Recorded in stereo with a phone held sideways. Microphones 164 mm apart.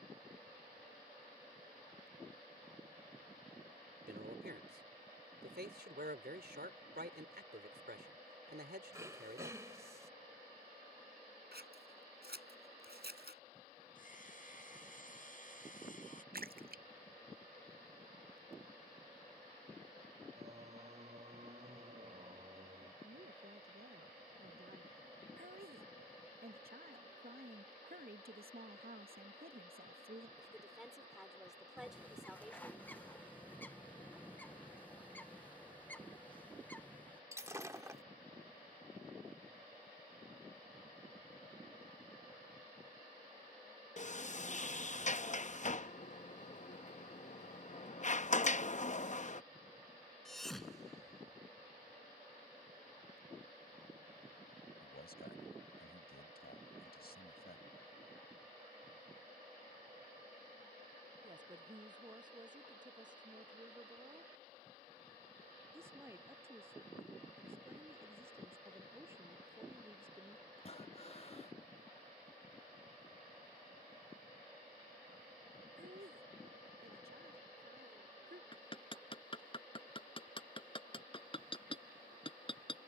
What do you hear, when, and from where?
4.1 s a man speaking: 75° right (ahead or behind)
8.9 s throat clearing: 20° right (ahead or behind)
11.5 s scissors: 80° right
13.9 s hammering: 55° left (ahead or behind)
16.3 s a splash: 65° right (ahead or behind)
20.4 s singing: 45° right (ahead or behind)
23.0 s a woman speaking: 70° right (ahead or behind)
25.4 s a woman speaking: 70° right (ahead or behind)
30.4 s a woman speaking: 5° right (ahead or behind)
31.8 s a bird: 10° left (ahead or behind)
37.3 s breaking glass: 20° right (ahead or behind)
44.0 s a sliding door: 50° left (ahead or behind)
50.2 s a thud: centre (ahead or behind)
54.8 s a man speaking: 70° left (ahead or behind)
61.2 s a woman speaking: 25° right (ahead or behind)
65.7 s a woman speaking: 15° right (ahead or behind)
70.6 s breathing: 40° left (ahead or behind)
75.8 s a woman speaking: 70° right (ahead or behind)
78.5 s hammering: 35° left (ahead or behind)